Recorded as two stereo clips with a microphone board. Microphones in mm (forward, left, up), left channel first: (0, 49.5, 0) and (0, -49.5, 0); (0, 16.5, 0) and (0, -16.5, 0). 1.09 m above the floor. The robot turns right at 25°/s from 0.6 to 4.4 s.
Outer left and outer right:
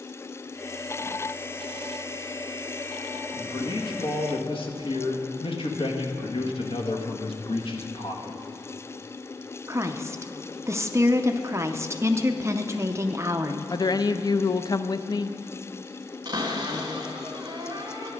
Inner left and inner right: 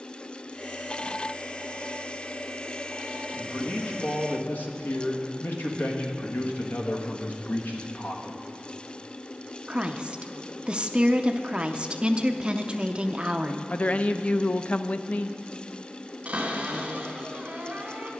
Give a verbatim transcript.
For each ball that disappeared, Mister Benyon produced another from his breeches pocket. Christ, the Spirit of Christ interpenetrating ours. Are there any of you who will come with me?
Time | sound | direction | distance
3.3 | a man speaking | 40° left (ahead or behind) | 1.5 m
9.7 | a woman speaking | 30° right (ahead or behind) | 0.5 m
13.7 | a woman speaking | 40° left (ahead or behind) | 0.5 m
16.2 | a cupboard door | 45° right (ahead or behind) | 2.5 m